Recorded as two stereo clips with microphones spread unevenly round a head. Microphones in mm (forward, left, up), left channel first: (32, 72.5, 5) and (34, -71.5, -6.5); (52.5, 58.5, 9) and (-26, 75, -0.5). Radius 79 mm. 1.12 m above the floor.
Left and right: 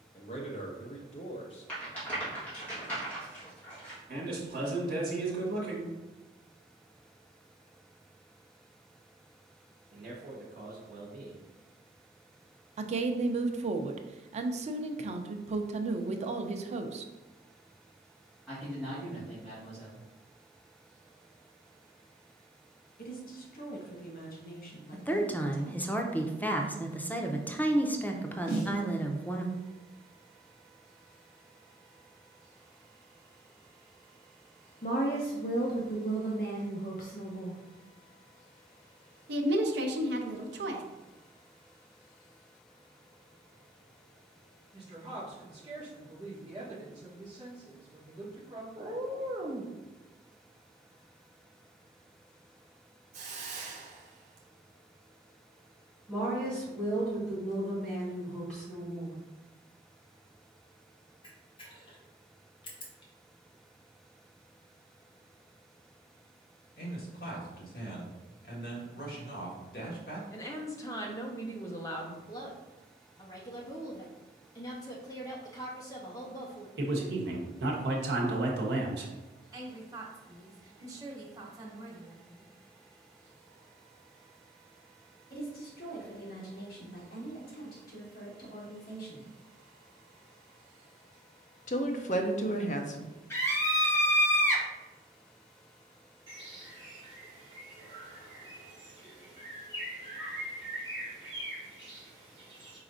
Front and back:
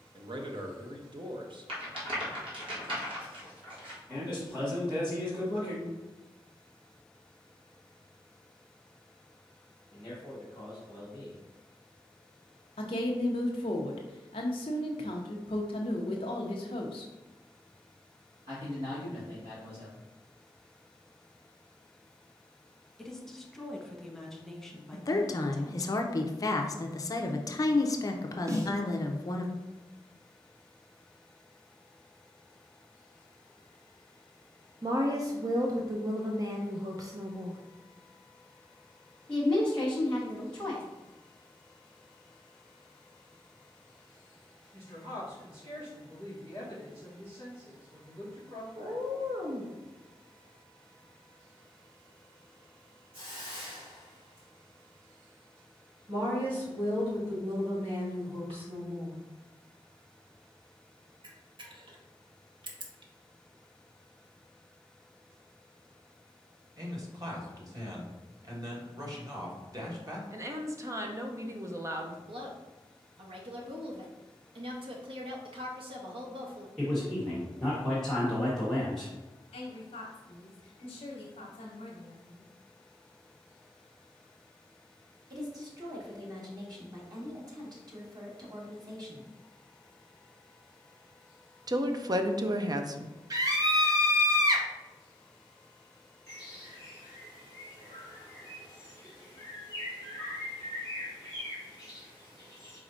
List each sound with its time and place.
0.1 s a man speaking: 150° left, 0.8 m
1.7 s a rattle: 175° left, 1.5 m
4.1 s a man speaking: 120° right, 1.9 m
9.9 s a man speaking: 95° right, 1.2 m
12.8 s a woman speaking: 50° right, 0.6 m
18.5 s a man speaking: 175° right, 1.7 m
23.0 s a woman speaking: 80° left, 1.1 m
24.9 s a woman speaking: 10° left, 0.6 m
28.5 s a snare drum: 125° left, 0.9 m
34.8 s a woman speaking: 130° left, 0.6 m
39.3 s a woman speaking: 95° right, 0.8 m
44.7 s a woman speaking: 155° right, 1.8 m
48.8 s a cat meowing: 145° right, 0.6 m
53.1 s a hiss: 140° right, 0.7 m
56.1 s a woman speaking: 175° left, 2.0 m
61.2 s a camera shutter: 150° left, 0.8 m
66.8 s a man speaking: 130° left, 1.5 m
70.3 s a woman speaking: 160° left, 0.6 m
72.3 s a woman speaking: 160° left, 1.0 m
76.8 s a man speaking: 100° right, 1.2 m
79.5 s a woman speaking: 25° right, 1.0 m
85.3 s a woman speaking: 130° left, 1.7 m
91.7 s a woman speaking: 140° left, 0.5 m
93.3 s a scream: 170° left, 0.8 m
96.3 s a bird: 150° right, 1.8 m